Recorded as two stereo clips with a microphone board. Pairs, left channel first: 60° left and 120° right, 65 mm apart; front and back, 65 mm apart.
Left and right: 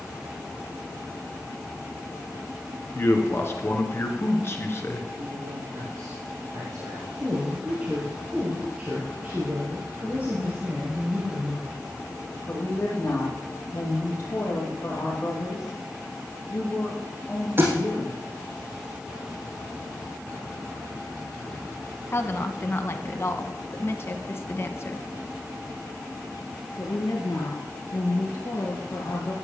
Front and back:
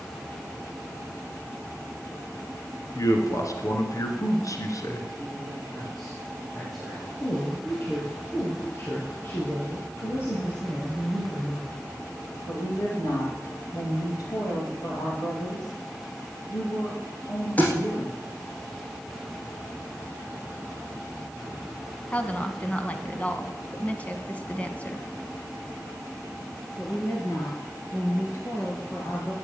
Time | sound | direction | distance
3.0 | a man speaking | 15° left | 2.5 m
4.8 | a man speaking | 90° right | 7 m
7.2 | a woman speaking | 55° right | 4 m
12.5 | a woman speaking | 15° left | 6.5 m
17.6 | a thud | 65° right | 4 m
22.1 | a woman speaking | 55° left | 1.5 m
26.8 | a woman speaking | 40° left | 4.5 m